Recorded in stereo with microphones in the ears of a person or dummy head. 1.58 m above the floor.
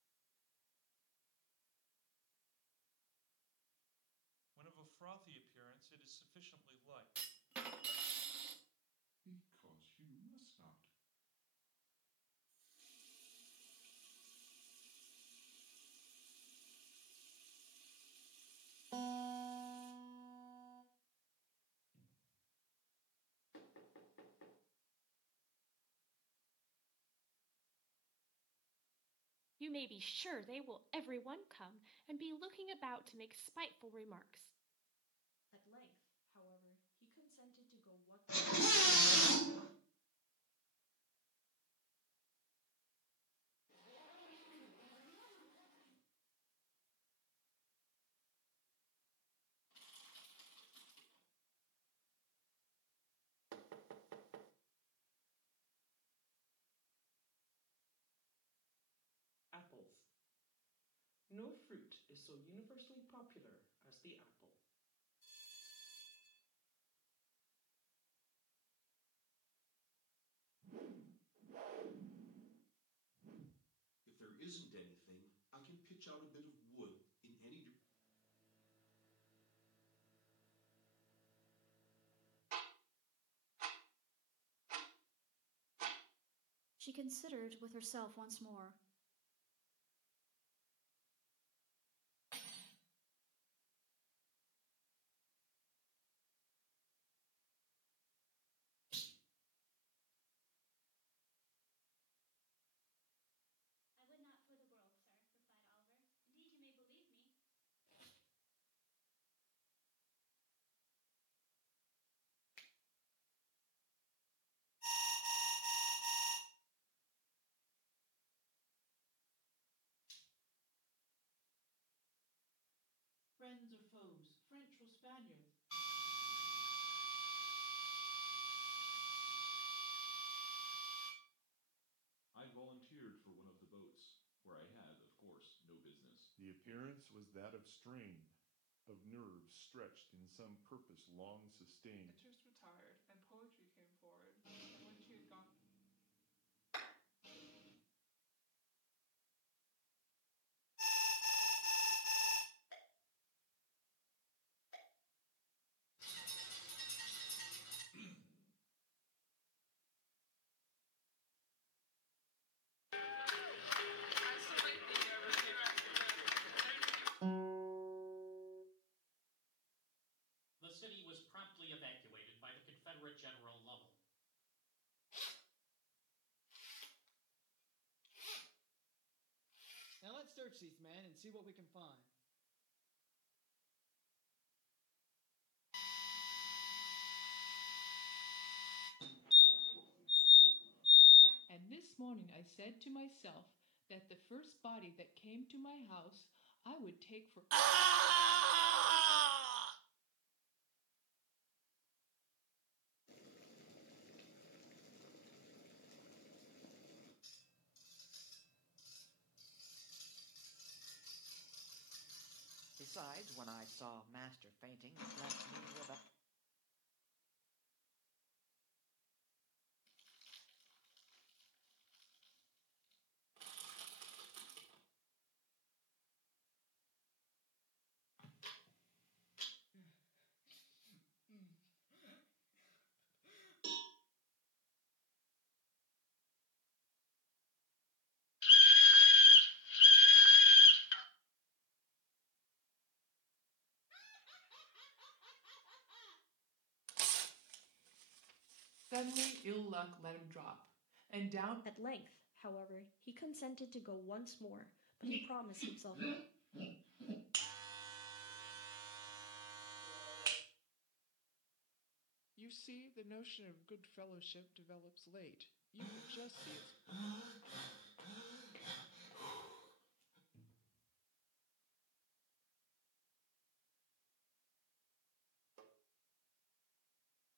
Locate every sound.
4.6 s a man speaking: 75° right (ahead or behind), 1.5 m
7.2 s a clunk: 5° right (ahead or behind), 1.4 m
9.2 s a man speaking: 45° right (ahead or behind), 2.5 m
12.5 s a running tap: centre (ahead or behind), 3.5 m
18.9 s a guitar: 25° right (ahead or behind), 1.6 m
21.9 s a cupboard door: 40° left (ahead or behind), 1.8 m
23.5 s knocking: 65° left (ahead or behind), 1.8 m
29.6 s a woman speaking: centre (ahead or behind), 0.7 m
35.5 s a woman speaking: 65° left (ahead or behind), 1.7 m
38.3 s a scream: 70° left (ahead or behind), 2 m
43.7 s a zipper: 45° left (ahead or behind), 1.7 m
49.7 s crushing: 75° left (ahead or behind), 5.5 m
53.5 s knocking: 80° right, 0.9 m
59.5 s a woman speaking: 15° left (ahead or behind), 2.5 m
65.2 s a bell: 65° left (ahead or behind), 4 m
70.6 s a whoosh: 40° right (ahead or behind), 1.2 m
74.1 s a man speaking: 70° left (ahead or behind), 2.5 m
77.8 s a microwave: 20° left (ahead or behind), 4.5 m
82.5 s ticking: 40° right (ahead or behind), 1.5 m
86.8 s a woman speaking: 35° right (ahead or behind), 0.7 m
92.3 s cutlery clinking: 15° left (ahead or behind), 4 m
98.9 s a clunk: 5° left (ahead or behind), 4.5 m
104.0 s a woman speaking: 60° left (ahead or behind), 5 m
107.9 s a squeak: 45° left (ahead or behind), 2 m
112.6 s a finger snap: 55° left (ahead or behind), 1.1 m
114.8 s an alarm: 40° left (ahead or behind), 4 m
120.1 s frying: 65° left (ahead or behind), 5.5 m
123.4 s a woman speaking: 60° left (ahead or behind), 4 m
125.7 s a drill: 70° left (ahead or behind), 6.5 m
132.3 s a man speaking: 70° left (ahead or behind), 1.2 m
136.4 s a man speaking: 45° right (ahead or behind), 0.7 m
142.1 s a woman speaking: centre (ahead or behind), 3.5 m
144.4 s a rattle: 45° left (ahead or behind), 4 m
146.7 s a clap: 70° left (ahead or behind), 5.5 m
150.8 s an alarm: 70° left (ahead or behind), 1.2 m
152.7 s a pop: 70° left (ahead or behind), 2.5 m
156.0 s a bird: 75° left (ahead or behind), 3.5 m
157.9 s throat clearing: 60° left (ahead or behind), 5 m
162.9 s a clap: 70° left (ahead or behind), 0.7 m
167.2 s a guitar: 30° right (ahead or behind), 1.3 m
170.6 s a man speaking: 20° left (ahead or behind), 3.5 m
175.1 s keys jangling: 40° left (ahead or behind), 1.4 m
180.0 s a man speaking: 25° right (ahead or behind), 0.9 m
185.7 s a drill: 60° left (ahead or behind), 1.3 m
189.0 s a fire alarm: 25° left (ahead or behind), 2.5 m
191.5 s a woman speaking: 35° left (ahead or behind), 0.6 m
197.5 s a scream: 75° right (ahead or behind), 1.4 m
203.1 s boiling: 50° left (ahead or behind), 1.0 m
207.2 s a clink: 75° left (ahead or behind), 6 m
212.8 s a man speaking: 15° right (ahead or behind), 0.8 m
215.0 s a rattle: 80° left, 0.7 m
219.9 s crumpling: 40° left (ahead or behind), 5 m
223.4 s crushing: 30° right (ahead or behind), 3 m
228.2 s ticking: 40° left (ahead or behind), 1.4 m
229.7 s crying: 45° left (ahead or behind), 1.7 m
233.6 s a cowbell: 25° right (ahead or behind), 2.5 m
238.4 s a scream: 65° left (ahead or behind), 1.3 m
243.9 s laughter: 30° left (ahead or behind), 4 m
246.9 s tearing paper: 50° right (ahead or behind), 1.2 m
248.9 s a woman speaking: 40° right (ahead or behind), 2.0 m
251.7 s a woman speaking: 45° left (ahead or behind), 0.6 m
255.0 s a squeak: 30° left (ahead or behind), 4 m
257.3 s a buzzer: 20° right (ahead or behind), 1.0 m
262.4 s a woman speaking: 45° left (ahead or behind), 0.6 m
265.8 s breathing: 40° left (ahead or behind), 1.7 m
270.3 s a cupboard door: 30° left (ahead or behind), 1.5 m
275.6 s tapping: 65° right (ahead or behind), 1.9 m